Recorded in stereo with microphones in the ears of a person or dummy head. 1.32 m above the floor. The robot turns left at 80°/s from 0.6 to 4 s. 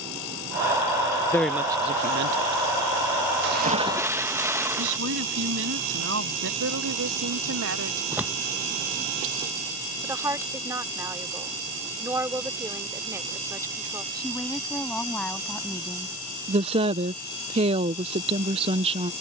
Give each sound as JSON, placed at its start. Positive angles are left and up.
{"t": 1.3, "sound": "a woman speaking", "side_deg": 10}
{"t": 3.4, "sound": "a splash", "azimuth_deg": -125}
{"t": 4.8, "sound": "a woman speaking", "side_deg": -75}
{"t": 6.6, "sound": "a woman speaking", "side_deg": -80}
{"t": 8.1, "sound": "tearing paper", "side_deg": -5}
{"t": 10.0, "sound": "a woman speaking", "side_deg": -15}
{"t": 14.1, "sound": "a woman speaking", "side_deg": 5}
{"t": 16.5, "sound": "a woman speaking", "side_deg": -30}